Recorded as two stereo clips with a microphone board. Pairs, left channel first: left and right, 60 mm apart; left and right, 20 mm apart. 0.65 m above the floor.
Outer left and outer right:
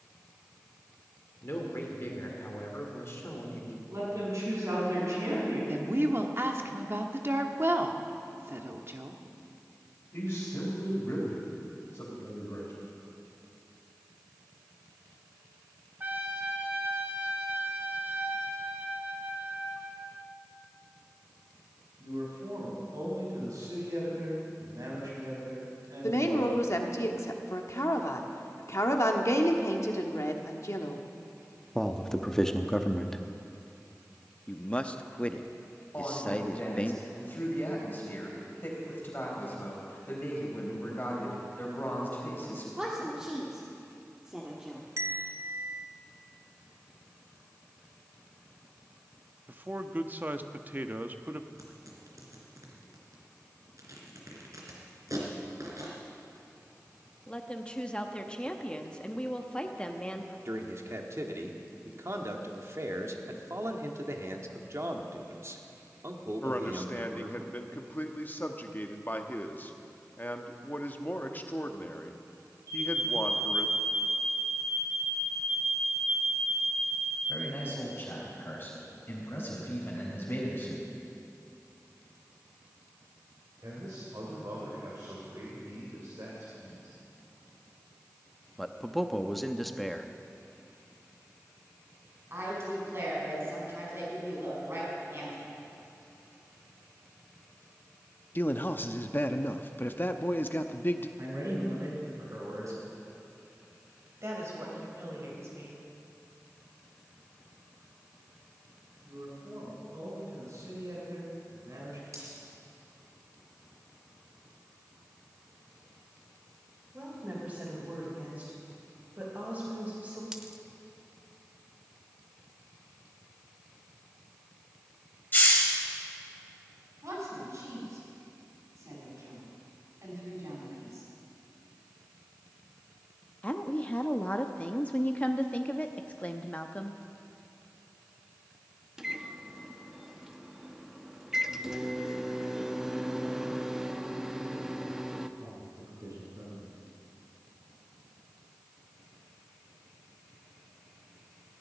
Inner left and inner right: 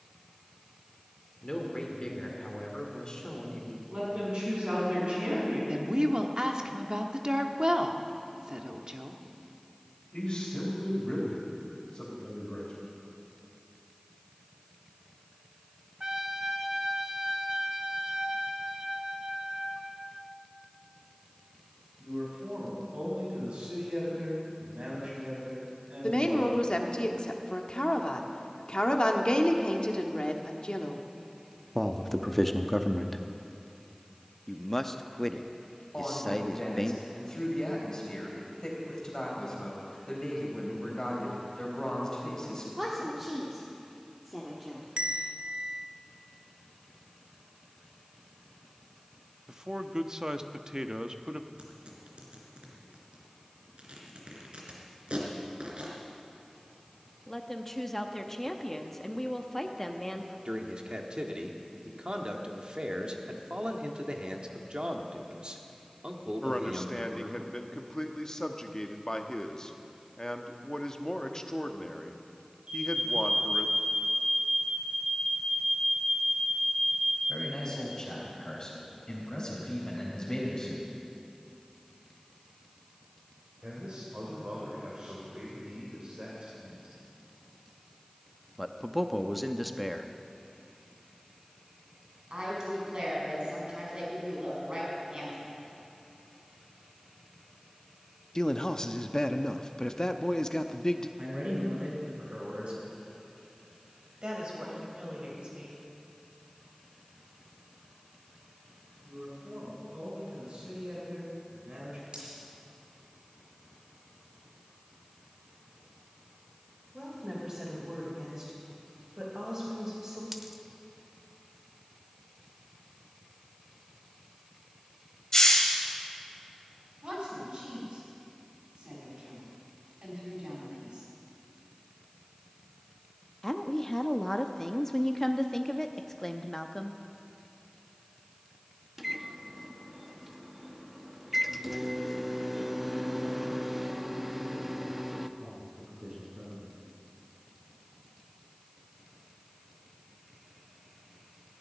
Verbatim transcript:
No rate figure, however, was shown in the Let them choose out their champion. "Then we will ask him about the dark well," said Ojo. He's simply riveting, supplemented Reggie. You were formal only to the city editor, the managing editor, and... The main road was empty except for a caravan. A caravan gaily painted in red and yellow. Fall of the provisional government. You must quit it. His sight is faint. And through the atmosphere, thick with tobacco smoke, the native women were guided, their bronzed faces... "Want some cheese," said Ojo. The four good-sized potatoes put a... Let them choose out their champions, and we will fight them, man. During his captivity, the conduct of affairs had fallen into the hands of John Dukes, uncle Her of understanding had been completely subjugated by his, and, what is more extraordinary, he had won her... Very nice old chap, Carson. Impressive even in his bathing suit. And this other mother have so great need as that? But Popopo was in despair. I declare that sometimes I give you the right answer. Stealing houses is bad enough, but if that boy has got the big... D I'm ready to move it for her orders. That is what humiliates me. You are formal only to the city editor, the manager... Ralph never said a word against me, but Oswald's so... "Want some cheese," said Ojo, and threw down a piece. "Haven't we had a lot of things when you come to think of it?" exclaimed Malcolm.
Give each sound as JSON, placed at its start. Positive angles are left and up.
{"t": 1.4, "sound": "a man speaking", "side_deg": 45, "distance_m": 2.5}
{"t": 3.9, "sound": "a woman speaking", "side_deg": -60, "distance_m": 6.0}
{"t": 5.7, "sound": "a woman speaking", "side_deg": -40, "distance_m": 1.1}
{"t": 10.1, "sound": "a man speaking", "side_deg": 40, "distance_m": 3.5}
{"t": 16.0, "sound": "a trumpet", "side_deg": -30, "distance_m": 1.2}
{"t": 22.0, "sound": "a man speaking", "side_deg": -75, "distance_m": 4.5}
{"t": 26.0, "sound": "a woman speaking", "side_deg": 50, "distance_m": 1.2}
{"t": 31.8, "sound": "a man speaking", "side_deg": 10, "distance_m": 0.7}
{"t": 34.5, "sound": "a man speaking", "side_deg": 15, "distance_m": 0.6}
{"t": 35.9, "sound": "a woman speaking", "side_deg": 30, "distance_m": 4.0}
{"t": 42.8, "sound": "a woman speaking", "side_deg": -15, "distance_m": 1.4}
{"t": 45.0, "sound": "a bell", "side_deg": -60, "distance_m": 0.7}
{"t": 49.5, "sound": "a man speaking", "side_deg": -35, "distance_m": 0.6}
{"t": 51.6, "sound": "tearing paper", "side_deg": -70, "distance_m": 2.5}
{"t": 57.3, "sound": "a woman speaking", "side_deg": 15, "distance_m": 0.9}
{"t": 60.5, "sound": "a man speaking", "side_deg": -50, "distance_m": 1.3}
{"t": 66.4, "sound": "a man speaking", "side_deg": 30, "distance_m": 0.9}
{"t": 72.7, "sound": "an alarm", "side_deg": -85, "distance_m": 3.0}
{"t": 77.3, "sound": "a man speaking", "side_deg": 40, "distance_m": 3.5}
{"t": 83.6, "sound": "a man speaking", "side_deg": -70, "distance_m": 2.5}
{"t": 88.6, "sound": "a man speaking", "side_deg": 0, "distance_m": 0.6}
{"t": 92.3, "sound": "a woman speaking", "side_deg": -45, "distance_m": 5.0}
{"t": 98.3, "sound": "a man speaking", "side_deg": 35, "distance_m": 0.6}
{"t": 101.2, "sound": "a man speaking", "side_deg": -70, "distance_m": 4.5}
{"t": 104.2, "sound": "a woman speaking", "side_deg": -55, "distance_m": 3.5}
{"t": 109.0, "sound": "a man speaking", "side_deg": -60, "distance_m": 6.0}
{"t": 112.1, "sound": "a dropped coin", "side_deg": -60, "distance_m": 5.0}
{"t": 116.9, "sound": "a woman speaking", "side_deg": -35, "distance_m": 3.0}
{"t": 120.3, "sound": "a dropped coin", "side_deg": -15, "distance_m": 0.9}
{"t": 125.3, "sound": "a hiss", "side_deg": 30, "distance_m": 1.7}
{"t": 127.0, "sound": "a woman speaking", "side_deg": -60, "distance_m": 5.5}
{"t": 133.4, "sound": "a woman speaking", "side_deg": 20, "distance_m": 0.5}
{"t": 139.0, "sound": "a microwave", "side_deg": -10, "distance_m": 0.6}
{"t": 145.4, "sound": "a man speaking", "side_deg": -80, "distance_m": 6.0}